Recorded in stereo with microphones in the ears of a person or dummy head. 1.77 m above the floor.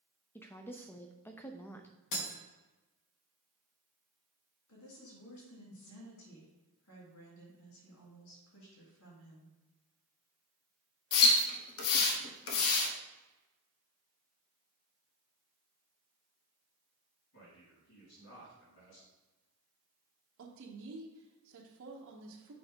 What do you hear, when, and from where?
0.3 s a woman speaking: 15° left (ahead or behind), 0.7 m
2.1 s breaking glass: 60° left (ahead or behind), 1.6 m
4.7 s a woman speaking: 80° left, 3 m
11.1 s a splash: 85° left, 1.2 m
17.3 s a man speaking: 65° left (ahead or behind), 3.5 m
20.4 s a woman speaking: 75° right (ahead or behind), 1.3 m